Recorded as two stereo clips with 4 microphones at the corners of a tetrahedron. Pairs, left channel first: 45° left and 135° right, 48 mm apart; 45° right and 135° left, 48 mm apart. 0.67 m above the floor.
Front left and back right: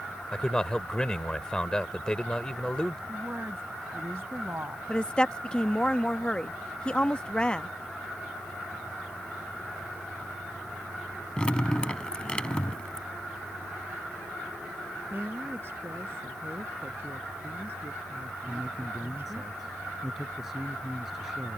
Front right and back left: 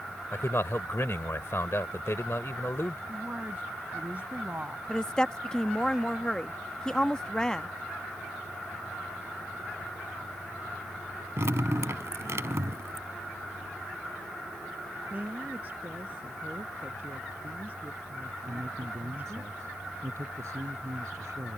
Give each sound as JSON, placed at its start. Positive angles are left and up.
{"t": 0.3, "sound": "a man speaking", "azimuth_deg": -30}
{"t": 3.1, "sound": "a woman speaking", "azimuth_deg": -170}
{"t": 4.9, "sound": "a woman speaking", "azimuth_deg": 10}
{"t": 11.4, "sound": "dripping", "azimuth_deg": 115}
{"t": 15.1, "sound": "a woman speaking", "azimuth_deg": -175}
{"t": 18.5, "sound": "a man speaking", "azimuth_deg": 140}